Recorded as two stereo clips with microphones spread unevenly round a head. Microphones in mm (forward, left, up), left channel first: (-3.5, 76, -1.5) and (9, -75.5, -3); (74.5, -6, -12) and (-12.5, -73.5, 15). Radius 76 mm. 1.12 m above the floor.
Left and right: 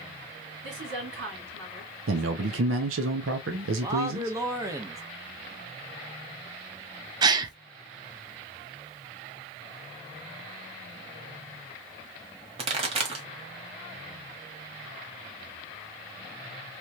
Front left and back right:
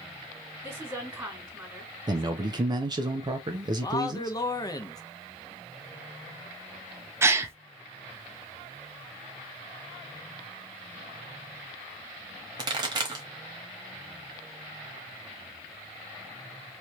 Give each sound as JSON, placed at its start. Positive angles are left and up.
{"t": 0.6, "sound": "a woman speaking", "azimuth_deg": -75, "distance_m": 2.5}
{"t": 2.1, "sound": "a man speaking", "azimuth_deg": -90, "distance_m": 0.9}
{"t": 3.8, "sound": "a man speaking", "azimuth_deg": -15, "distance_m": 0.9}
{"t": 7.2, "sound": "a gasp", "azimuth_deg": -70, "distance_m": 0.6}
{"t": 12.6, "sound": "a pop", "azimuth_deg": -130, "distance_m": 1.3}